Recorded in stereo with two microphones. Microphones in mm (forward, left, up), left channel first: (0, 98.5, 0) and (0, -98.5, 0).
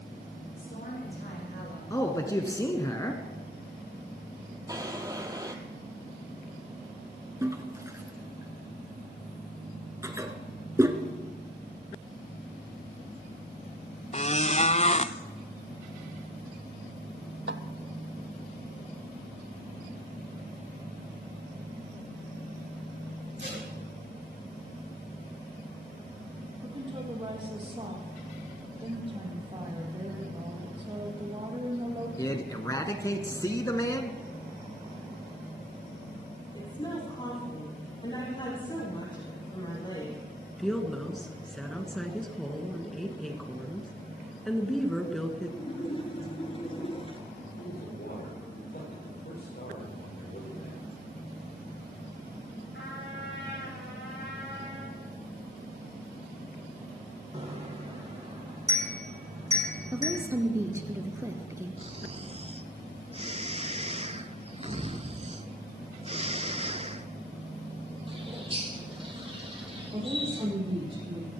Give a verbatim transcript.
Storm and Time Howell. Oh, but you've seen her. Is soft, then turn fire very low, so the water in the low. It eradicates sea, the man? It smells awful, and I've had so much for my lake. Field mouse sat outside his hole and ate acorns, and the beaver built his. A race on the beach under the cliff began. A race on the beach.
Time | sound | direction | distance
0.6 | a woman speaking | 55° left (ahead or behind) | 8 m
1.9 | a man speaking | 15° left (ahead or behind) | 1.2 m
4.7 | a drawer | 20° right (ahead or behind) | 1.4 m
7.4 | a toilet flushing | 15° right (ahead or behind) | 1.3 m
14.1 | a squeak | 35° left (ahead or behind) | 0.7 m
17.5 | a snare drum | 80° right | 0.7 m
23.4 | tape being pulled | 60° right (ahead or behind) | 3.5 m
26.6 | a woman speaking | 30° right (ahead or behind) | 4 m
32.2 | a man speaking | 20° left (ahead or behind) | 1.1 m
36.5 | a woman speaking | 25° left (ahead or behind) | 7 m
40.6 | a woman speaking | 5° left (ahead or behind) | 1.7 m
45.6 | a splash | 30° left (ahead or behind) | 1.8 m
47.6 | a man speaking | 55° left (ahead or behind) | 6.5 m
52.7 | a trumpet | 70° left (ahead or behind) | 9 m
57.3 | a bicycle bell | 30° right (ahead or behind) | 3.5 m
59.9 | a woman speaking | 15° right (ahead or behind) | 1.6 m
61.8 | snoring | 35° right (ahead or behind) | 0.7 m
68.1 | a bird | 30° right (ahead or behind) | 4 m
69.9 | a woman speaking | 30° right (ahead or behind) | 5 m